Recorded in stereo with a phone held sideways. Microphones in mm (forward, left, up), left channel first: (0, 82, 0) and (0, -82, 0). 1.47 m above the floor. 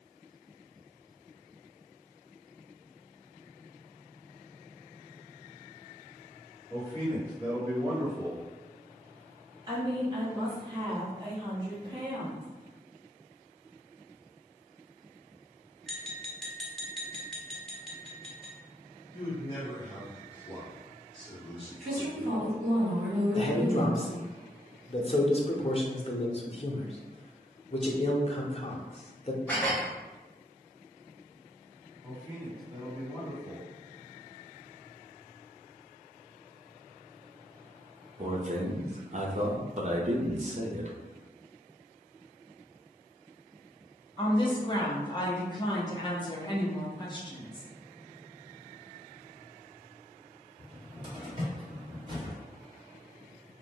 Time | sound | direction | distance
6.7 | a man speaking | 10° left (ahead or behind) | 1.3 m
9.7 | a woman speaking | 25° right (ahead or behind) | 1.2 m
15.9 | tapping | 5° left (ahead or behind) | 0.5 m
19.1 | a man speaking | 30° left (ahead or behind) | 1.1 m
21.8 | a woman speaking | 5° right (ahead or behind) | 1.5 m
23.3 | a man speaking | 40° left (ahead or behind) | 0.5 m
29.5 | dishes clattering | 10° left (ahead or behind) | 0.8 m
32.0 | a man speaking | 20° right (ahead or behind) | 1.4 m
38.2 | a man speaking | 45° right (ahead or behind) | 0.5 m
44.2 | a woman speaking | 30° left (ahead or behind) | 0.6 m
50.6 | a cupboard door | 30° right (ahead or behind) | 1.1 m